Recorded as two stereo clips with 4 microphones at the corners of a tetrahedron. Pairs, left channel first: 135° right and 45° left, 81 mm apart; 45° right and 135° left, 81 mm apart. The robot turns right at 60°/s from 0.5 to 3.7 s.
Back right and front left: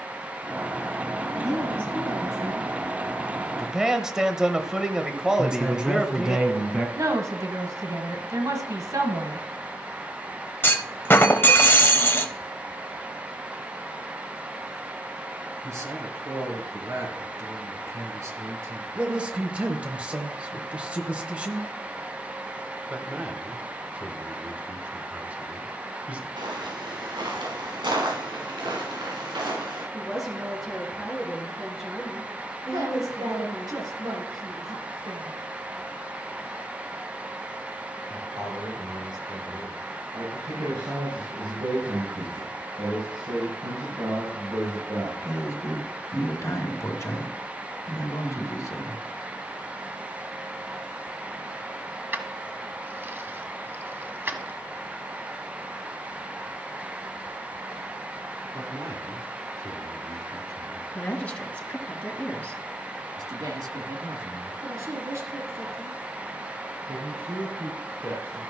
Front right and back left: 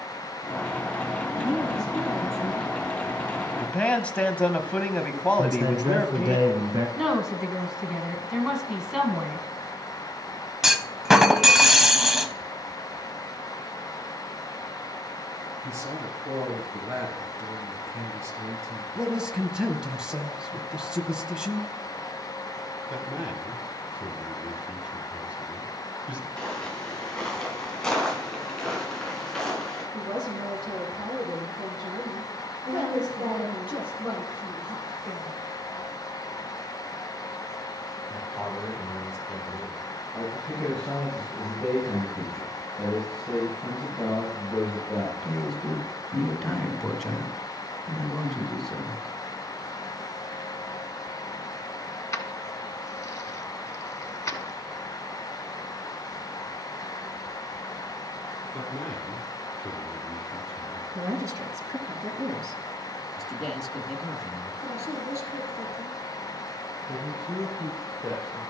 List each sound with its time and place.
1.4 s a woman speaking: 50° right, 5 m; by 2.7 s 30° left, 5 m
3.6 s a man speaking: 25° right, 0.9 m; by 6.4 s 20° right, 0.9 m
5.4 s a man speaking: 125° left, 2.5 m
7.0 s a woman speaking: 55° left, 1.5 m
10.6 s a clunk: 145° right, 0.8 m
15.6 s a man speaking: 90° left, 4 m
18.9 s a man speaking: 80° left, 1.3 m
22.9 s a man speaking: 90° left, 1.4 m
26.4 s footsteps: 40° left, 5 m
29.9 s a woman speaking: 130° left, 3 m
32.7 s a woman speaking: 70° left, 5 m
38.1 s a man speaking: 50° left, 6 m
40.1 s a man speaking: 40° left, 5 m
45.2 s a man speaking: 125° right, 2.0 m
52.1 s keys jangling: 10° right, 1.2 m
58.5 s a man speaking: 20° left, 2 m
61.0 s a woman speaking: 160° left, 2.5 m
63.2 s a man speaking: 40° left, 2 m
64.6 s a woman speaking: 90° left, 3.5 m
66.9 s a man speaking: 100° left, 4.5 m